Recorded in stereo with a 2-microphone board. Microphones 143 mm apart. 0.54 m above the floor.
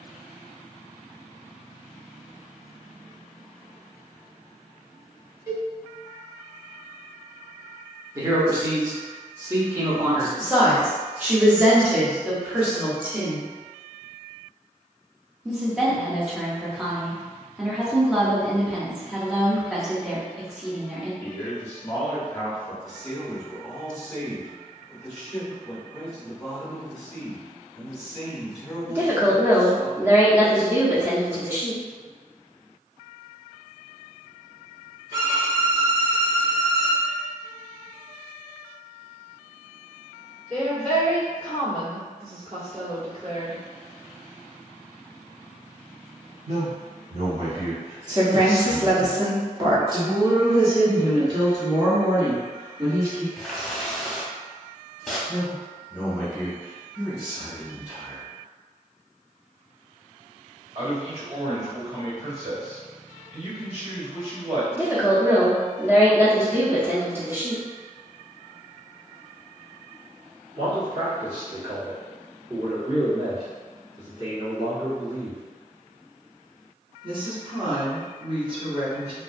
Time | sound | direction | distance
5.5 | a cowbell | 25° right (ahead or behind) | 0.8 m
8.2 | a man speaking | 25° right (ahead or behind) | 0.8 m
10.4 | a woman speaking | 10° right (ahead or behind) | 0.9 m
15.4 | a woman speaking | 5° right (ahead or behind) | 0.7 m
21.2 | a man speaking | 15° left (ahead or behind) | 0.7 m
22.8 | a man speaking | centre (ahead or behind) | 1.5 m
28.9 | a woman speaking | 15° right (ahead or behind) | 0.7 m
35.1 | a violin | 25° right (ahead or behind) | 1.1 m
40.5 | a woman speaking | 45° right (ahead or behind) | 1.7 m
46.5 | a man speaking | 50° right (ahead or behind) | 1.7 m
48.1 | a woman speaking | 30° right (ahead or behind) | 0.7 m
49.9 | a woman speaking | 40° right (ahead or behind) | 1.5 m
53.4 | a running tap | centre (ahead or behind) | 0.8 m
55.3 | a man speaking | 10° right (ahead or behind) | 1.5 m
60.8 | a man speaking | 50° right (ahead or behind) | 2.0 m
64.7 | a woman speaking | 15° right (ahead or behind) | 0.6 m
70.6 | a man speaking | 40° right (ahead or behind) | 1.4 m
77.0 | a woman speaking | 35° right (ahead or behind) | 0.9 m